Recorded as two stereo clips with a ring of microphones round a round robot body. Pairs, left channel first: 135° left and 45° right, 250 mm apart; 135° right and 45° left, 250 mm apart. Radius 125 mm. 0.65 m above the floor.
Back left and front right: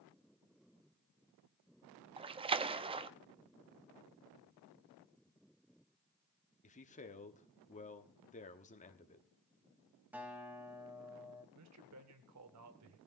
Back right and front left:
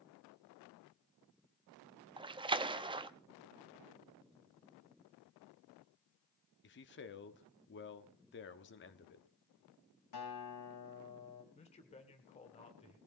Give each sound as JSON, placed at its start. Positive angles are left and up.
{"t": 2.2, "sound": "a splash", "azimuth_deg": 0, "distance_m": 0.7}
{"t": 6.6, "sound": "a man speaking", "azimuth_deg": -170, "distance_m": 1.4}
{"t": 10.1, "sound": "a guitar", "azimuth_deg": -130, "distance_m": 3.5}
{"t": 11.5, "sound": "a man speaking", "azimuth_deg": -70, "distance_m": 2.0}